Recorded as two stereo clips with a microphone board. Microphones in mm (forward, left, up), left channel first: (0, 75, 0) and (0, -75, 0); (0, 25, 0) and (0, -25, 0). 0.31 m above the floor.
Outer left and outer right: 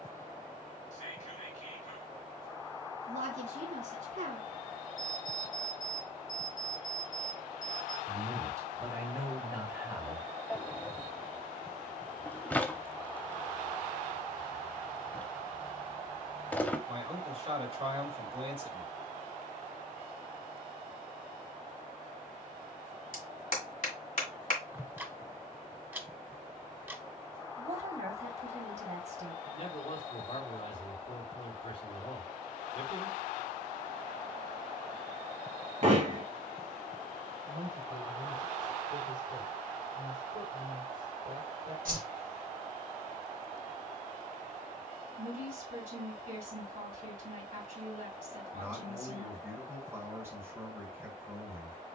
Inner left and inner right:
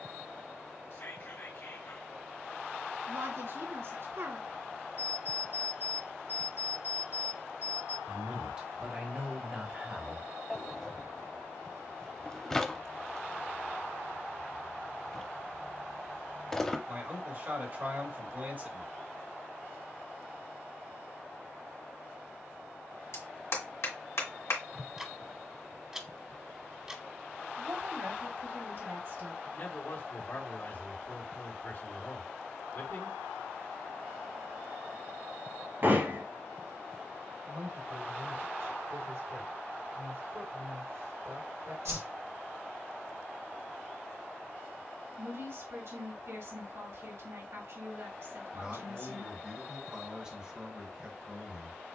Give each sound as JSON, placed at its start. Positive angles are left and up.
{"t": 0.9, "sound": "whispering", "side_deg": 55, "distance_m": 2.5}
{"t": 3.1, "sound": "a woman speaking", "side_deg": -65, "distance_m": 3.0}
{"t": 5.0, "sound": "an alarm clock", "side_deg": 55, "distance_m": 1.2}
{"t": 8.1, "sound": "a man speaking", "side_deg": -20, "distance_m": 1.2}
{"t": 10.5, "sound": "a drawer", "side_deg": 10, "distance_m": 0.6}
{"t": 16.9, "sound": "a man speaking", "side_deg": -40, "distance_m": 1.7}
{"t": 23.1, "sound": "a clap", "side_deg": 65, "distance_m": 1.9}
{"t": 24.7, "sound": "ticking", "side_deg": -15, "distance_m": 0.8}
{"t": 27.6, "sound": "a woman speaking", "side_deg": -50, "distance_m": 2.5}
{"t": 29.4, "sound": "a man speaking", "side_deg": 50, "distance_m": 2.5}
{"t": 35.8, "sound": "hammering", "side_deg": -50, "distance_m": 1.6}
{"t": 37.5, "sound": "a woman speaking", "side_deg": -70, "distance_m": 3.5}
{"t": 41.9, "sound": "a whoosh", "side_deg": -80, "distance_m": 2.5}
{"t": 45.2, "sound": "a woman speaking", "side_deg": -70, "distance_m": 3.5}
{"t": 48.5, "sound": "a man speaking", "side_deg": -15, "distance_m": 1.7}